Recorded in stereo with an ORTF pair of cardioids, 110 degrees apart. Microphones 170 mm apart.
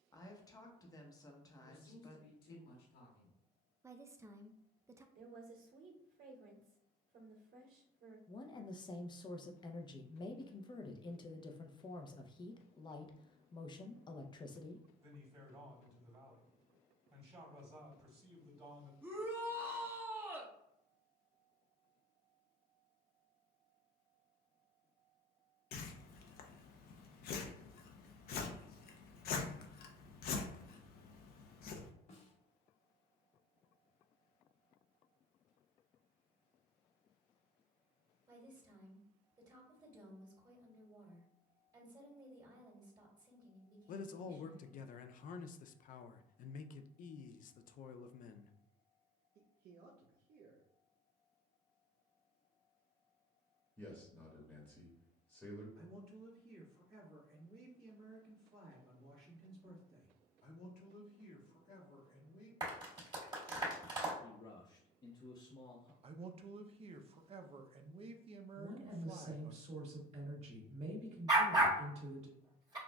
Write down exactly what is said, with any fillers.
I have talked to them There sometimes, seems to but be too much talking. By this time, the top. There was a sweet fragrance from the fresh earth. One and the same source of energy may be converted into the different forms of heat, light, motion, electricity. Then he fared on into the valley, and Shahrazad perceived the dawn of By this time, the top of the dome was quite underwater, and suddenly the island stopped sinking and became... Let us all work together and harness this power, and make it ease the toil of men. He, he ought to be here. Yes, nodded Nancy. Sailor? I want to live here forever and wave the American flag on Washington's birthday. I want to live here forever and wave... He rushed into a small... I want to live here forever and wave the American flag. One and the same source of energy may be converted into the...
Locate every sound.
0.1 s a woman speaking: 20° left, 1.0 m
1.6 s a man speaking: 70° left, 1.5 m
3.8 s a woman speaking: 15° right, 0.5 m
5.2 s a woman speaking: 55° right, 1.7 m
8.3 s a woman speaking: 25° left, 0.7 m
15.0 s a man speaking: 25° right, 2 m
19.0 s a shout: 15° right, 1.2 m
25.7 s a whoosh: 65° left, 0.7 m
32.1 s a snare drum: 45° left, 1.2 m
38.3 s a woman speaking: 25° right, 2 m
43.9 s a man speaking: 50° left, 0.5 m
49.4 s a man speaking: 70° right, 0.8 m
53.8 s a man speaking: 5° left, 1.4 m
55.8 s a man speaking: 30° right, 1.4 m
60.4 s a man speaking: 50° left, 1.2 m
62.6 s a clap: 25° right, 2 m
64.2 s a man speaking: 25° left, 0.6 m
66.0 s a man speaking: 35° right, 0.6 m
68.5 s a woman speaking: 40° right, 1.9 m
71.3 s a dog barking: 25° right, 1.6 m